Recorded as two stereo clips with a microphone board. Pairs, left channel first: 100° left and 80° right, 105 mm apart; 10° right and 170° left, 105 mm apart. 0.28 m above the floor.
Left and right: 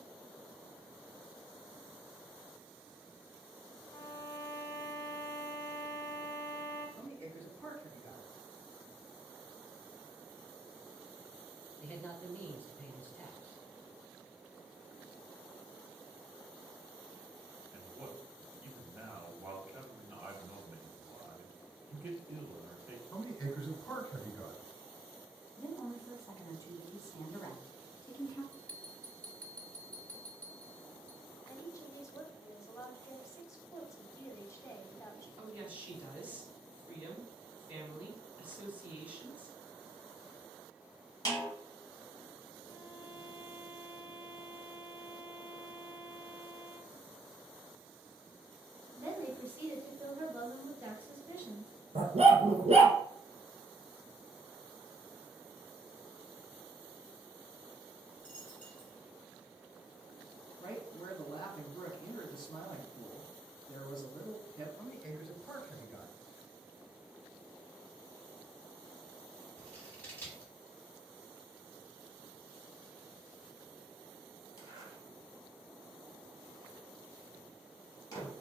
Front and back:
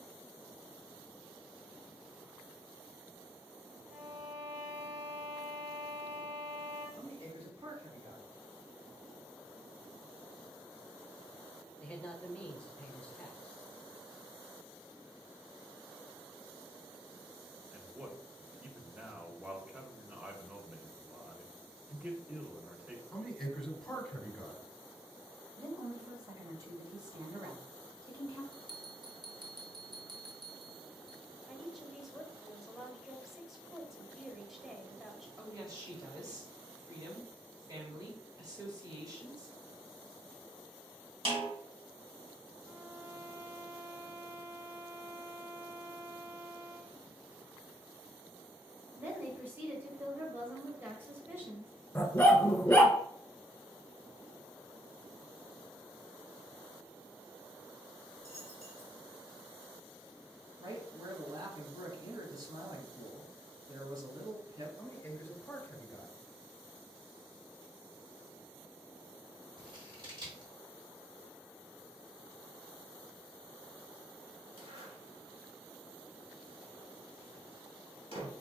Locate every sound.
3.9 s a violin: 155° left, 1.7 m
7.0 s a man speaking: 170° left, 2.5 m
11.8 s a man speaking: 50° left, 1.0 m
17.7 s a man speaking: 130° right, 0.9 m
23.1 s a man speaking: 70° left, 1.1 m
25.6 s a woman speaking: 140° left, 1.6 m
28.5 s a bell: 170° left, 0.9 m
31.5 s a woman speaking: 80° left, 1.0 m
35.4 s a woman speaking: 150° right, 1.9 m
41.2 s a snare drum: 150° left, 1.7 m
42.7 s a violin: 100° left, 0.6 m
49.0 s a woman speaking: 130° right, 1.3 m
52.0 s a dog barking: 85° right, 1.3 m
58.1 s a dropped coin: straight behind, 2.5 m
60.6 s a man speaking: 130° left, 1.7 m
64.8 s a man speaking: 20° left, 1.1 m
69.6 s scissors: 165° left, 1.7 m
74.6 s a zipper: 155° left, 2 m